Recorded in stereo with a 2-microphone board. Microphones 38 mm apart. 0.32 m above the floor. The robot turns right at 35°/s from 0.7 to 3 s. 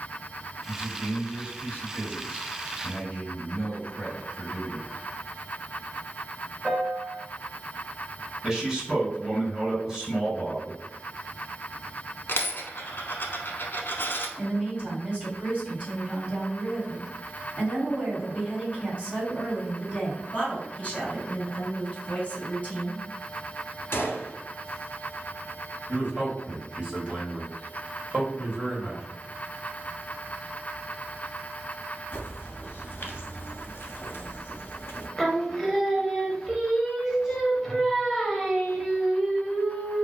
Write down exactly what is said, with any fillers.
It's a dangerous piece of business, and I gave you no credit for doing it. As she spoke, the woman held up a small bottle. In the meantime, Mister Bruce continued on down the river, and unaware that we had encamped so early in the day. Bottle, he shouted in an unmoved voice of routine. You have helped me, he said lamely. Helped me very much.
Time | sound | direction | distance
0.7 | a man speaking | 160° right | 1.8 m
6.6 | a piano | 10° right (ahead or behind) | 1.8 m
8.4 | a man speaking | 10° right (ahead or behind) | 1.9 m
12.3 | a dropped coin | 65° left (ahead or behind) | 0.5 m
14.4 | a woman speaking | 35° right (ahead or behind) | 1.7 m
20.3 | a woman speaking | 35° left (ahead or behind) | 1.7 m
23.9 | a gunshot | 80° left | 0.5 m
25.9 | a man speaking | 30° right (ahead or behind) | 1.0 m
32.1 | a bird | 70° left (ahead or behind) | 0.6 m
35.2 | singing | centre (ahead or behind) | 0.5 m